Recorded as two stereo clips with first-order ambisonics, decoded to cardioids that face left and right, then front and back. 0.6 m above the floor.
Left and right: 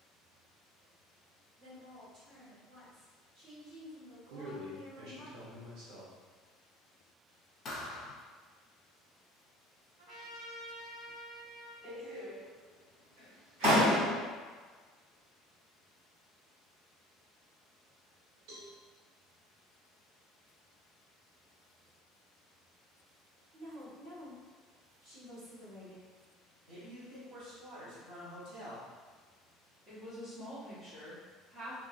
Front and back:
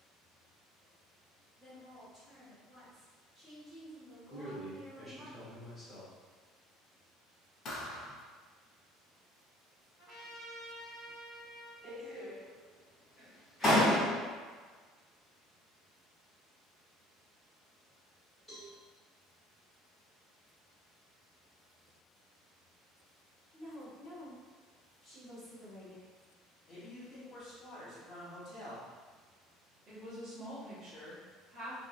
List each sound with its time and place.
1.6 s a woman speaking: 100° right, 1.6 m
4.3 s a man speaking: 90° right, 1.2 m
7.7 s a thud: 40° left, 0.8 m
10.0 s a trumpet: 120° right, 1.7 m
11.8 s a door slam: 85° right, 1.9 m
18.5 s a cowbell: 85° right, 1.6 m
23.5 s a woman speaking: 85° right, 1.6 m
26.7 s a man speaking: 60° right, 1.4 m
29.9 s a woman speaking: 140° right, 1.3 m